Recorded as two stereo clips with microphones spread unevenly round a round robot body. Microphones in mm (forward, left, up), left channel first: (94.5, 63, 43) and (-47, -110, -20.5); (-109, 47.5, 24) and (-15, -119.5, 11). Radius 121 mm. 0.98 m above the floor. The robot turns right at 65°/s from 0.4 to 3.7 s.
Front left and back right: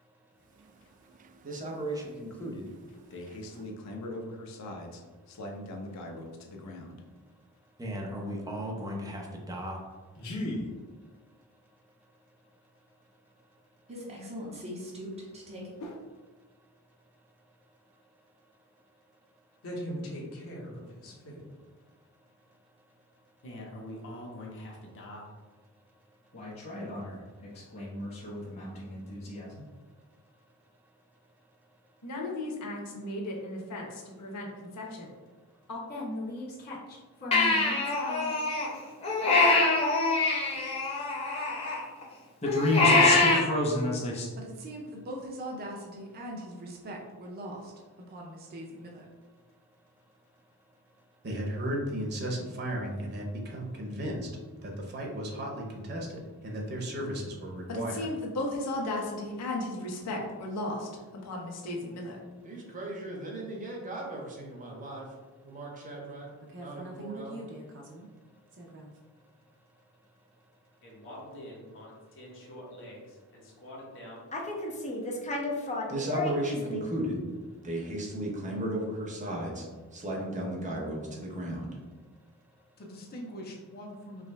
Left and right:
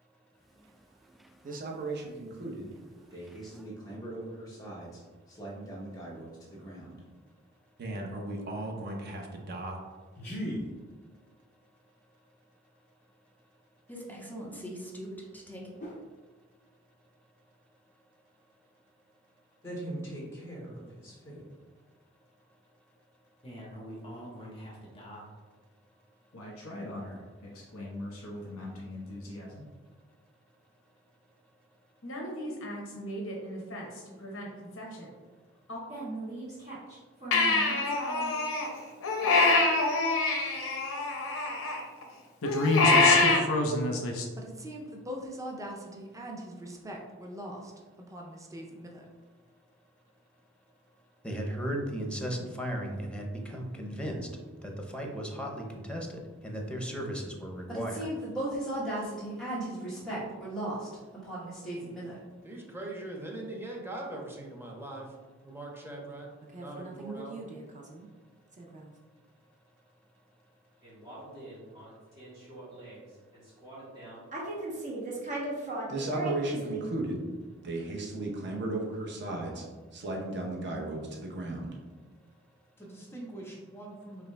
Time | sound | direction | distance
1.4 | a man speaking | 100° right | 0.7 m
7.8 | a man speaking | 70° right | 0.7 m
10.2 | a man speaking | 35° left | 1.4 m
13.9 | a woman speaking | 160° right | 1.0 m
15.8 | a whoosh | 65° left | 0.5 m
19.6 | a woman speaking | 45° left | 1.0 m
23.4 | a man speaking | 70° left | 0.7 m
26.3 | a man speaking | 100° left | 0.9 m
32.0 | a woman speaking | 80° left | 0.8 m
35.9 | a woman speaking | straight ahead | 1.9 m
37.3 | a baby crying | 110° left | 0.5 m
42.4 | a man speaking | 120° left | 0.7 m
44.4 | a woman speaking | 130° right | 0.5 m
51.2 | a man speaking | 155° right | 0.7 m
57.7 | a woman speaking | 30° left | 0.9 m
62.4 | a man speaking | 135° right | 0.8 m
66.4 | a woman speaking | 110° right | 0.6 m
70.8 | a man speaking | 10° left | 1.3 m
74.3 | a woman speaking | 15° right | 0.8 m
75.9 | a man speaking | 80° right | 0.8 m
82.8 | a man speaking | 55° left | 0.6 m